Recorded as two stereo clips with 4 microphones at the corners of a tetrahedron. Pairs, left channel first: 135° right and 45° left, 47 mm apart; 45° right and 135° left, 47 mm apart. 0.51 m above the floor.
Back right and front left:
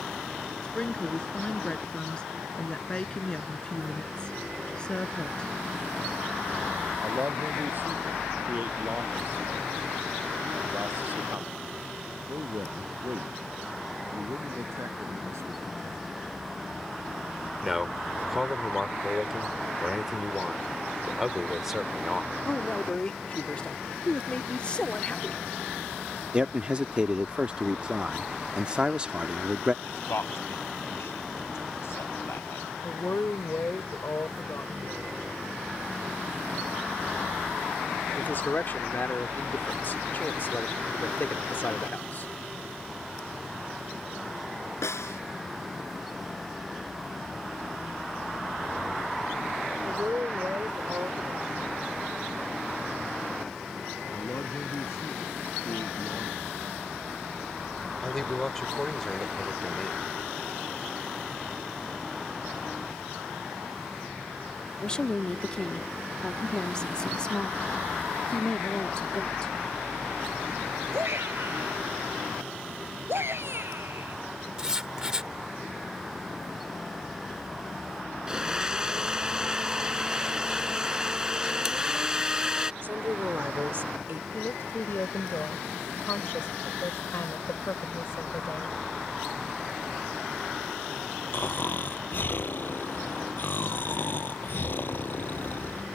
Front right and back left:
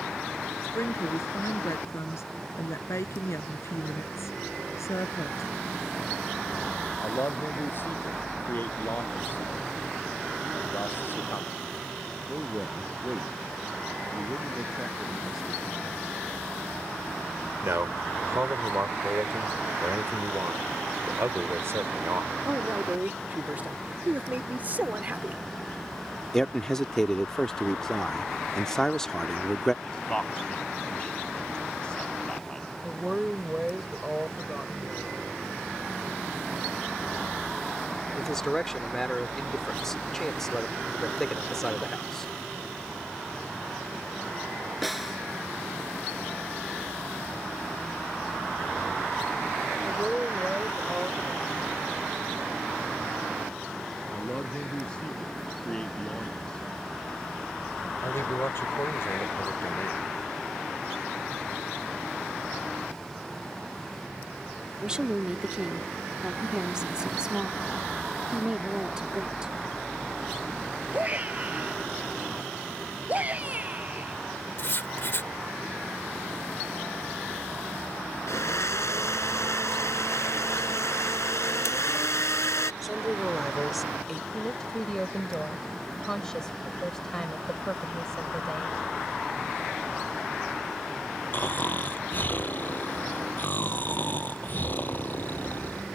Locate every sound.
0.6 s a woman speaking: 65° right
7.0 s a man speaking: straight ahead
12.3 s a man speaking: 55° left
17.6 s a man speaking: 125° left
22.4 s a man speaking: 170° left
26.3 s a man speaking: 20° left
29.8 s a man speaking: 115° right
32.8 s a woman speaking: 145° right
38.2 s a man speaking: 125° right
44.8 s a snare drum: 135° right
49.8 s a woman speaking: 60° left
54.1 s a man speaking: 115° right
58.0 s a man speaking: 55° right
64.8 s a woman speaking: straight behind
70.9 s a shout: 75° left
74.6 s writing: 25° right
78.3 s a blender: 30° right
82.8 s a woman speaking: 45° left
84.3 s a woman speaking: 120° right
91.3 s snoring: 95° right